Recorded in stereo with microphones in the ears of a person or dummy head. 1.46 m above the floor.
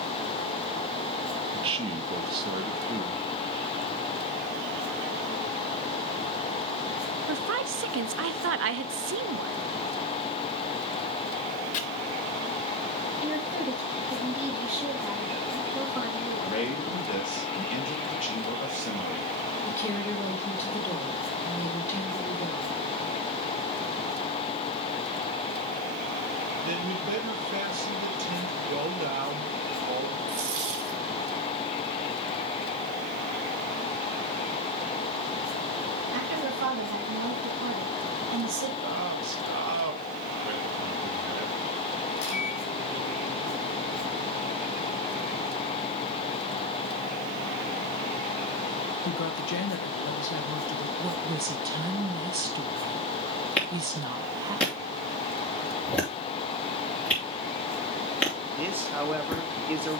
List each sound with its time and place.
1.5 s a man speaking: 25° right (ahead or behind), 1.1 m
7.3 s a woman speaking: 65° right (ahead or behind), 0.6 m
11.7 s chopping: 45° left (ahead or behind), 1.4 m
13.2 s a woman speaking: 5° right (ahead or behind), 2.5 m
16.4 s a man speaking: 35° left (ahead or behind), 2.5 m
19.6 s a woman speaking: 15° left (ahead or behind), 3 m
26.6 s a man speaking: 40° right (ahead or behind), 2.0 m
30.3 s a dropped coin: 60° right (ahead or behind), 2.5 m
36.1 s a woman speaking: 65° right (ahead or behind), 1.5 m
38.8 s a man speaking: 70° right (ahead or behind), 2 m
42.2 s a microwave: 55° left (ahead or behind), 2.5 m
49.0 s a woman speaking: 70° left (ahead or behind), 1.1 m
51.0 s a woman speaking: 20° right (ahead or behind), 0.6 m
53.6 s a clap: 5° left (ahead or behind), 3 m
58.6 s a man speaking: 10° right (ahead or behind), 0.9 m